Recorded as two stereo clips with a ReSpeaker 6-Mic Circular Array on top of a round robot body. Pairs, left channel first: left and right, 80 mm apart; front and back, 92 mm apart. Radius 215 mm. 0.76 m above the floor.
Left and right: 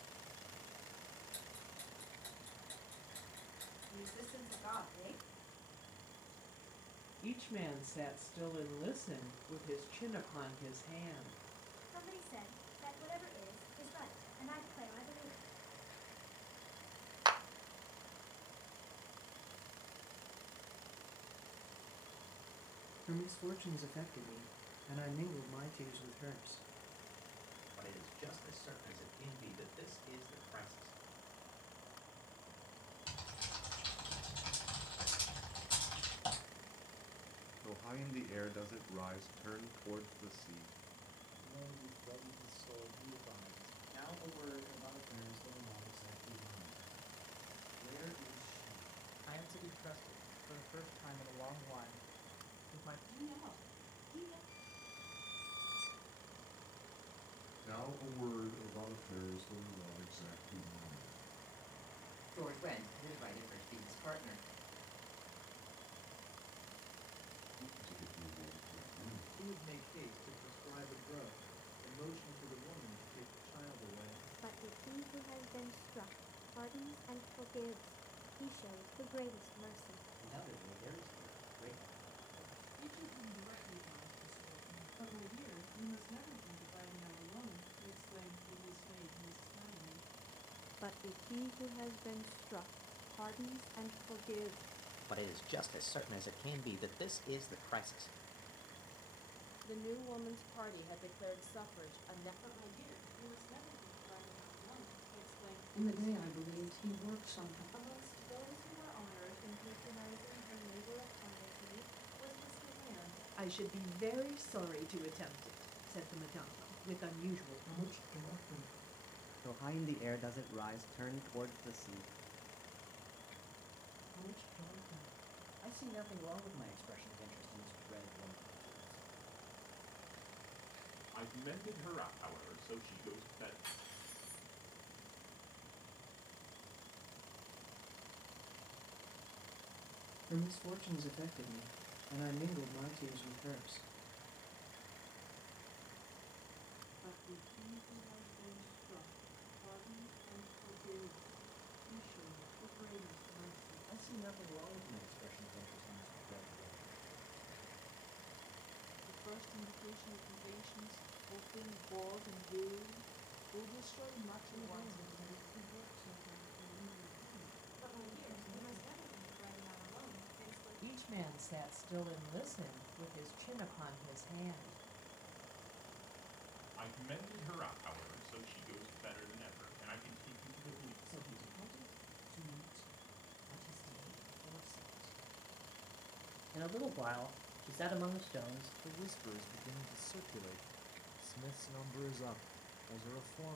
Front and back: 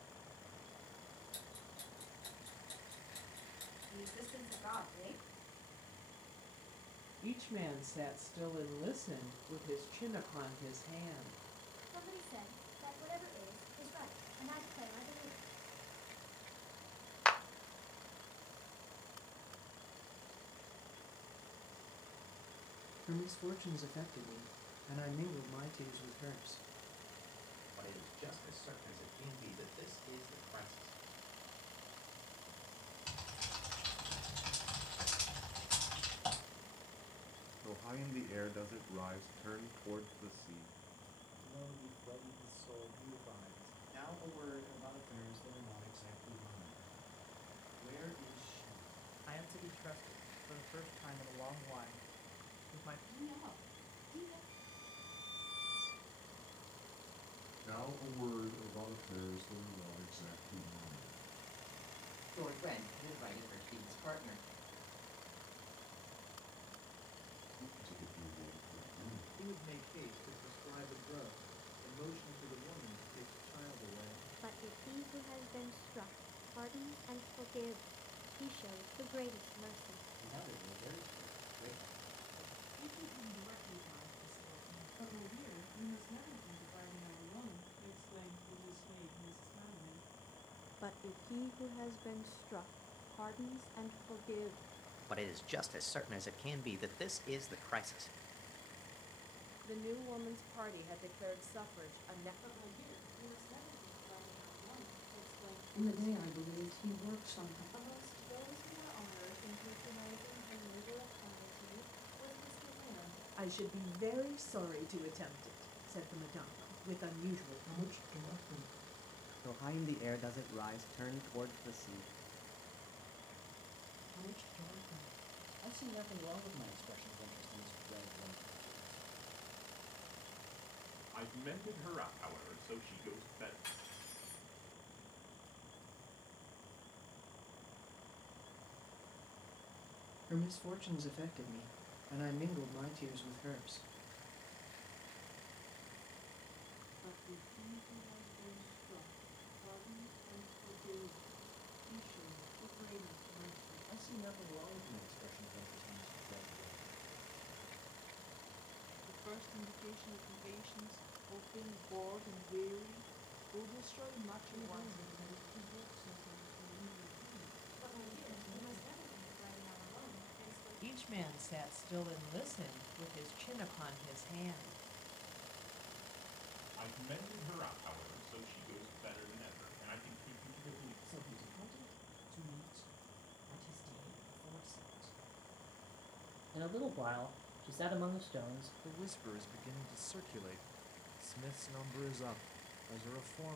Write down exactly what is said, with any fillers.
The assistance of God, eh? Each man sat still and listened with his chin upon his hand. Somebody said that whatever is, is right, and I declare I believe it. Her misfortunes affected me, and I mingled my tears with hers. But it is just as certain as it can be that this is the crisis. Though high in the air does it rise, turned towards the sea. Alone with bloody his soul he abides. Now a word about affairs that are not exactly mine. Where is she? I am to be trusted for the first time in a long while. With my he know. He know. Now a word about affairs that are not exactly mine. George Wren is invited for Steve's partner. Who would make haste to prescribe a drug and motion to the woman to take the child away? But if he who has been struck pardons and forgives, he shows the greatest mercy. Another will very great. If you can directly find this orphan, but my dear, we must never think of writing out alone, he exclaimed with his face Missus Connolly. But if he who has been struck pardons and forgives, but it is just as certain as it can be that this is the crisis. The New Woman's Party had declared suffrage a necessary year. He was never writing out alone, he exclaimed. In the day, I believed, he worked on her. Amongst those who were honored in patronizing her labor of piety was Mister Wren. I should be very sorry to attempt it, said the Madonna, with unusual emotion. Though high in the air does it rise, turned towards the sea. I see nothing wrong with my expression of interest in this red woman. I've mended her up, however, so she goes to bed. Her misfortunes affected me, and I mingled my tears with hers. But the he who has been struck, pardons and forgives, he shows the greatest mercy. I see nothing wrong with my expression of interest in this red woman. The first indication of impatience, open, bored, and weary, will destroy much of one's intent to work something in But my dear, we must never think writing out alone. Each man sat still and listened with his chin upon his hand. I've mended her up, however, so she goes better than ever, and I can keep you to the week. So he's appointed to meet on his day before sunset. In a little while, she sat among the stones. The whispers beginning to circulate. Smith's number is up as a reformer.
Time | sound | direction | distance
1.3 | ticking | 30° left | 3.5 m
3.9 | a woman speaking | 60° left | 2.5 m
7.2 | a woman speaking | 150° left | 1.1 m
11.9 | a woman speaking | 145° left | 1.2 m
17.2 | a clap | 80° right | 0.6 m
23.1 | a man speaking | 40° left | 1.0 m
27.8 | a man speaking | 160° left | 1.9 m
33.1 | typing on a keyboard | 80° left | 1.3 m
37.6 | a man speaking | 165° left | 0.8 m
41.4 | a man speaking | 115° right | 0.9 m
43.9 | a man speaking | 100° left | 2 m
49.3 | a man speaking | 65° left | 0.9 m
53.1 | a woman speaking | 135° right | 1.9 m
54.5 | a violin | 40° left | 3 m
57.6 | a man speaking | 40° left | 3.5 m
62.3 | a woman speaking | 40° left | 2.5 m
67.6 | a man speaking | 35° left | 4 m
69.4 | a man speaking | 55° left | 3 m
74.4 | a woman speaking | 110° left | 0.7 m
80.2 | a man speaking | 155° right | 1.0 m
82.8 | a woman speaking | 130° right | 1.9 m
85.0 | a woman speaking | 35° left | 2 m
90.8 | a woman speaking | 40° left | 0.6 m
95.1 | a man speaking | 90° left | 0.6 m
99.7 | a woman speaking | 125° left | 0.6 m
102.4 | a woman speaking | 40° left | 3 m
105.8 | a woman speaking | 45° left | 1.7 m
107.7 | a woman speaking | 35° left | 1.3 m
113.4 | a woman speaking | 160° right | 0.9 m
117.7 | a woman speaking | 130° left | 1.4 m
119.4 | a man speaking | 45° left | 0.6 m
124.1 | a woman speaking | 90° left | 1.3 m
125.6 | a man speaking | 160° right | 0.8 m
131.1 | a man speaking | 115° left | 1.4 m
133.6 | cutlery clinking | 55° left | 2.0 m
140.3 | a man speaking | 90° left | 1.6 m
147.0 | a woman speaking | 35° left | 4 m
153.9 | a man speaking | 30° left | 1.5 m
159.1 | a woman speaking | 105° left | 0.9 m
164.5 | a woman speaking | 25° left | 4 m
167.8 | a woman speaking | 50° left | 3 m
170.8 | a woman speaking | 85° right | 0.9 m
176.8 | a man speaking | 175° left | 2.5 m
181.0 | a woman speaking | 140° left | 0.9 m
186.5 | a man speaking | 165° right | 0.8 m
188.8 | a man speaking | 95° left | 0.6 m